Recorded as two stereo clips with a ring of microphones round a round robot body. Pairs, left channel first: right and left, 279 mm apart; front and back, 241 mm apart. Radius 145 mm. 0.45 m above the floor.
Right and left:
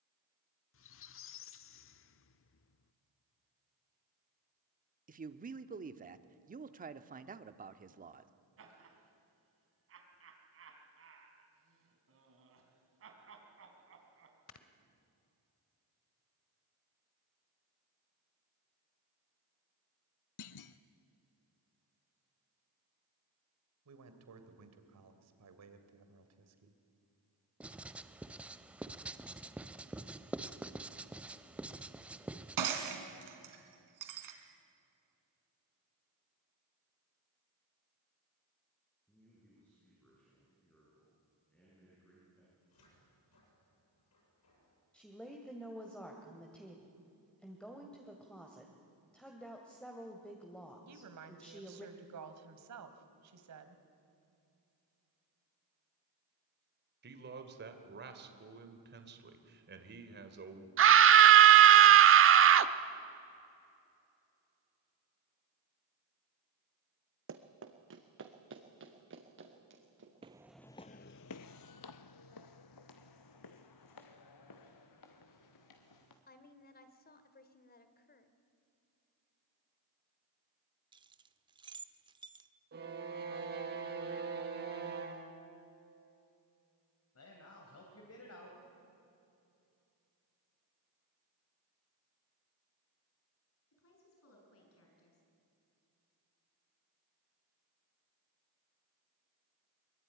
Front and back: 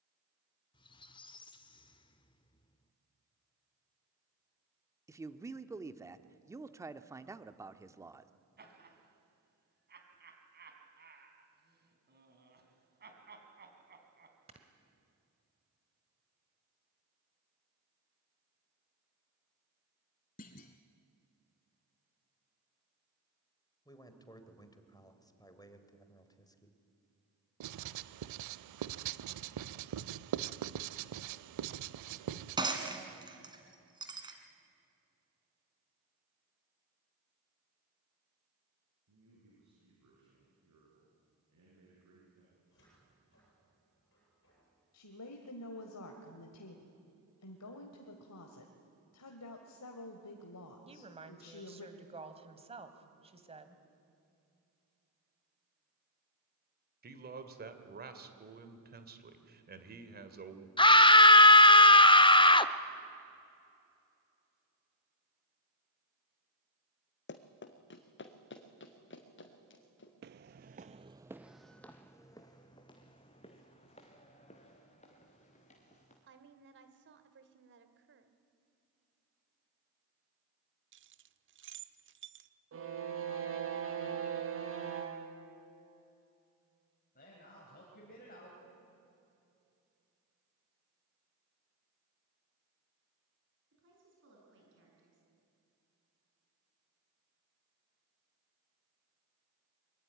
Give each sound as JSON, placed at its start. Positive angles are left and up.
{"t": 0.7, "sound": "a squeak", "azimuth_deg": -65, "distance_m": 0.8}
{"t": 5.1, "sound": "a man speaking", "azimuth_deg": 115, "distance_m": 1.0}
{"t": 8.6, "sound": "laughter", "azimuth_deg": 135, "distance_m": 4.0}
{"t": 14.5, "sound": "snoring", "azimuth_deg": -115, "distance_m": 1.5}
{"t": 20.4, "sound": "a clunk", "azimuth_deg": -65, "distance_m": 0.9}
{"t": 23.9, "sound": "a man speaking", "azimuth_deg": 75, "distance_m": 2.5}
{"t": 27.6, "sound": "writing", "azimuth_deg": 175, "distance_m": 0.6}
{"t": 32.6, "sound": "breaking glass", "azimuth_deg": 110, "distance_m": 2.5}
{"t": 39.1, "sound": "a man speaking", "azimuth_deg": -175, "distance_m": 6.5}
{"t": 42.6, "sound": "a cupboard door", "azimuth_deg": -55, "distance_m": 8.0}
{"t": 44.9, "sound": "a woman speaking", "azimuth_deg": -5, "distance_m": 1.9}
{"t": 50.9, "sound": "a woman speaking", "azimuth_deg": 115, "distance_m": 2.5}
{"t": 57.0, "sound": "a man speaking", "azimuth_deg": 135, "distance_m": 2.0}
{"t": 60.8, "sound": "a scream", "azimuth_deg": 65, "distance_m": 1.1}
{"t": 67.3, "sound": "running footsteps", "azimuth_deg": 45, "distance_m": 1.7}
{"t": 70.2, "sound": "footsteps", "azimuth_deg": 155, "distance_m": 0.5}
{"t": 76.3, "sound": "a woman speaking", "azimuth_deg": -145, "distance_m": 1.7}
{"t": 80.9, "sound": "keys jangling", "azimuth_deg": 160, "distance_m": 0.8}
{"t": 82.7, "sound": "a violin", "azimuth_deg": 145, "distance_m": 3.0}
{"t": 87.2, "sound": "a man speaking", "azimuth_deg": -55, "distance_m": 3.5}
{"t": 93.7, "sound": "a woman speaking", "azimuth_deg": -130, "distance_m": 6.5}